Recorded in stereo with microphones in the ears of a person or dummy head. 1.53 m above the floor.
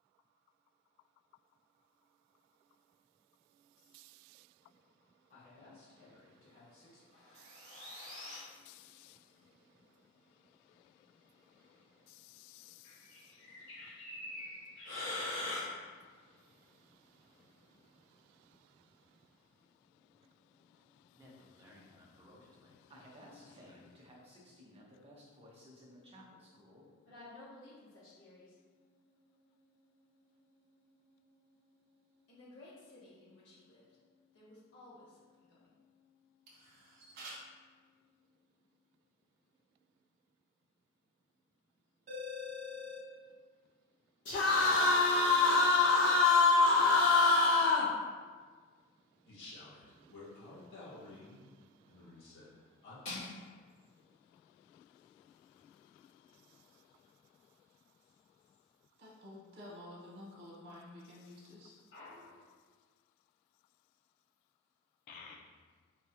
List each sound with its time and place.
5.3 s a man speaking: 55° left (ahead or behind), 1.8 m; by 7.0 s 70° left (ahead or behind), 0.7 m
7.1 s sawing: 80° left, 1.6 m
12.8 s a bird: 65° left (ahead or behind), 1.6 m
14.8 s breathing: 75° left (ahead or behind), 1.8 m
21.1 s a man speaking: 25° right (ahead or behind), 0.5 m
22.9 s a man speaking: 35° right (ahead or behind), 0.5 m
27.1 s a woman speaking: 70° left (ahead or behind), 1.6 m
32.3 s a woman speaking: 70° left (ahead or behind), 1.5 m
36.5 s a camera shutter: 55° right (ahead or behind), 0.7 m
42.1 s a phone ringing: 45° right (ahead or behind), 1.0 m
44.2 s a scream: 60° left (ahead or behind), 0.7 m
49.3 s a man speaking: 70° left (ahead or behind), 1.8 m
53.0 s crushing: 65° left (ahead or behind), 2.0 m
59.0 s a woman speaking: 65° right (ahead or behind), 1.0 m
61.9 s a clunk: 65° left (ahead or behind), 1.6 m
65.1 s a child speaking: 55° left (ahead or behind), 0.5 m